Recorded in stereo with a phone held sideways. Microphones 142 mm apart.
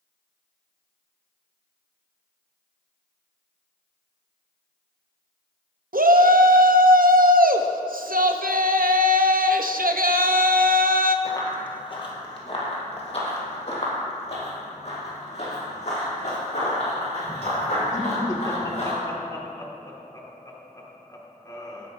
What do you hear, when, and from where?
5.9 s a shout: 80° right, 0.7 m
11.2 s running footsteps: 25° left (ahead or behind), 1.7 m; by 18.9 s 50° left (ahead or behind), 7 m
17.9 s laughter: 25° left (ahead or behind), 1.8 m